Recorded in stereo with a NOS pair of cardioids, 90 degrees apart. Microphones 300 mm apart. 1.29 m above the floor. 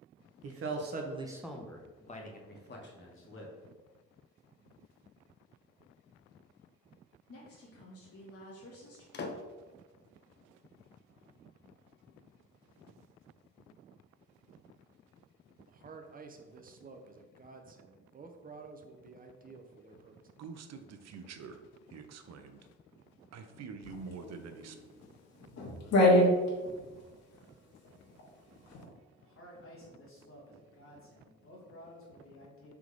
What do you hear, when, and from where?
0.4 s a man speaking: 50° right, 0.7 m; by 3.5 s 45° left, 1.5 m
7.3 s a woman speaking: 50° left, 1.1 m
9.1 s a door slam: 35° left, 0.5 m
15.7 s a man speaking: 30° right, 0.6 m
20.4 s a man speaking: 60° right, 0.6 m
23.8 s writing: 55° left, 1.3 m
29.2 s a man speaking: 45° left, 1.7 m